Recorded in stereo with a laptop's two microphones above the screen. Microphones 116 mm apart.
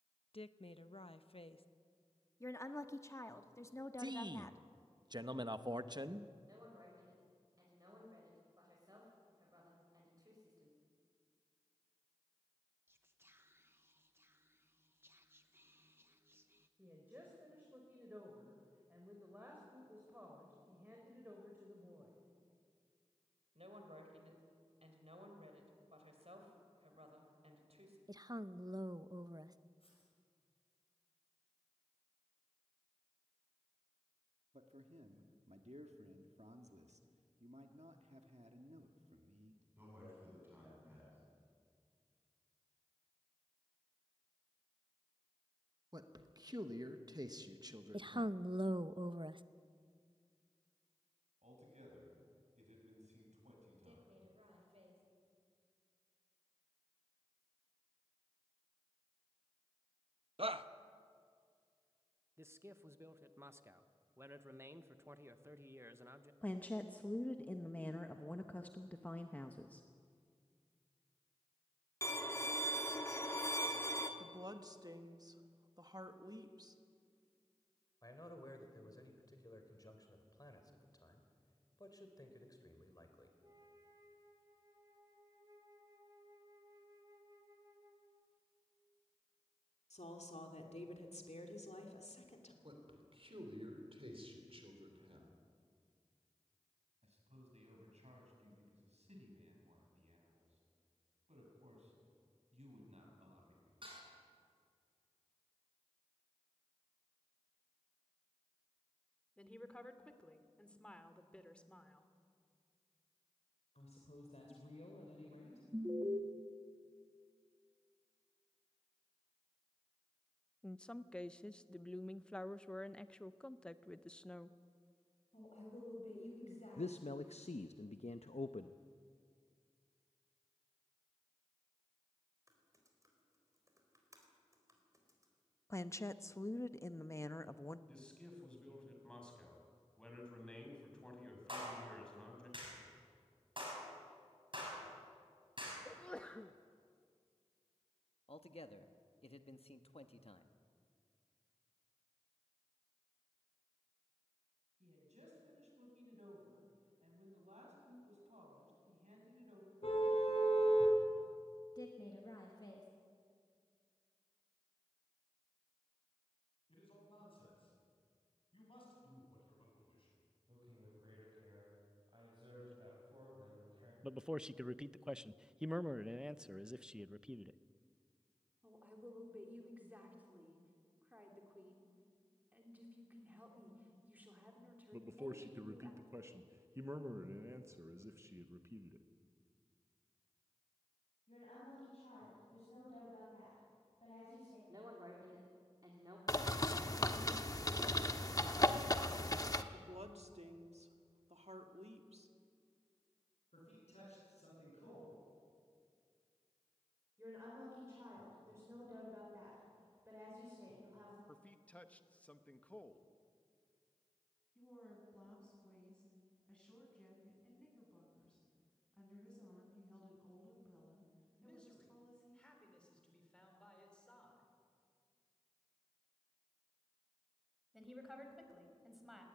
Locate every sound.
0.3 s a woman speaking: 55° left (ahead or behind), 0.8 m
2.4 s a woman speaking: 25° left (ahead or behind), 1.5 m
4.0 s a man speaking: 40° right (ahead or behind), 0.6 m
6.4 s a woman speaking: 30° right (ahead or behind), 5 m
12.9 s whispering: 20° right (ahead or behind), 0.9 m
16.8 s a woman speaking: 15° right (ahead or behind), 4 m
23.6 s a woman speaking: 65° right (ahead or behind), 3.5 m
28.1 s a woman speaking: 30° right (ahead or behind), 0.7 m
29.8 s writing: 55° left (ahead or behind), 5 m
34.5 s a man speaking: 70° right (ahead or behind), 1.7 m
39.8 s a man speaking: 20° right (ahead or behind), 8.5 m
45.9 s a man speaking: 35° right (ahead or behind), 1.0 m
47.9 s a woman speaking: 45° right (ahead or behind), 0.6 m
51.4 s a man speaking: 80° right, 7 m
53.8 s a woman speaking: 65° right (ahead or behind), 4.5 m
60.4 s a shout: 50° right (ahead or behind), 0.9 m
62.4 s a man speaking: 20° right (ahead or behind), 0.8 m
66.4 s a woman speaking: 15° left (ahead or behind), 1.0 m
72.0 s a violin: 25° left (ahead or behind), 1.9 m
74.2 s a woman speaking: 35° right (ahead or behind), 1.2 m
78.0 s a man speaking: 35° left (ahead or behind), 3.5 m
83.4 s a flute: 30° right (ahead or behind), 3 m
89.9 s a woman speaking: 70° left (ahead or behind), 2.5 m
92.6 s a man speaking: 55° right (ahead or behind), 3 m
97.0 s a man speaking: 70° right (ahead or behind), 5 m
103.8 s dishes clattering: 50° right (ahead or behind), 6.5 m
109.4 s a woman speaking: 10° left (ahead or behind), 2 m
113.8 s a woman speaking: 70° left (ahead or behind), 3 m
115.7 s an alarm: 25° right (ahead or behind), 1.3 m
120.6 s a woman speaking: 10° left (ahead or behind), 0.5 m
125.3 s a woman speaking: 70° left (ahead or behind), 6.5 m
126.8 s a man speaking: 70° left (ahead or behind), 0.6 m
132.5 s typing on a keyboard: 25° right (ahead or behind), 4 m
135.7 s a woman speaking: 25° left (ahead or behind), 0.9 m
137.9 s a man speaking: 10° left (ahead or behind), 5.5 m
141.5 s a clap: 45° right (ahead or behind), 6 m
145.8 s a sneeze: 10° left (ahead or behind), 0.9 m
148.3 s a man speaking: 55° left (ahead or behind), 1.0 m
154.8 s a woman speaking: 75° right (ahead or behind), 8 m
159.8 s a car horn: 55° left (ahead or behind), 4.5 m
161.8 s a woman speaking: 35° left (ahead or behind), 1.6 m
166.7 s a man speaking: 50° left (ahead or behind), 6.5 m
170.5 s a man speaking: 45° right (ahead or behind), 4.5 m
174.0 s a man speaking: 5° right (ahead or behind), 0.6 m
178.6 s a woman speaking: 15° right (ahead or behind), 3 m
184.9 s a man speaking: 25° right (ahead or behind), 1.0 m
191.3 s a woman speaking: 70° left (ahead or behind), 5.5 m
194.7 s a woman speaking: 40° right (ahead or behind), 1.9 m
196.3 s a bird: 30° left (ahead or behind), 1.1 m
199.7 s a woman speaking: 65° right (ahead or behind), 1.7 m
203.5 s a man speaking: 70° left (ahead or behind), 9.5 m
207.2 s a woman speaking: 25° right (ahead or behind), 4 m
211.3 s a man speaking: 10° left (ahead or behind), 0.8 m
214.6 s a woman speaking: 10° left (ahead or behind), 9.5 m
221.3 s a man speaking: 10° left (ahead or behind), 3.5 m
227.7 s a woman speaking: centre (ahead or behind), 5 m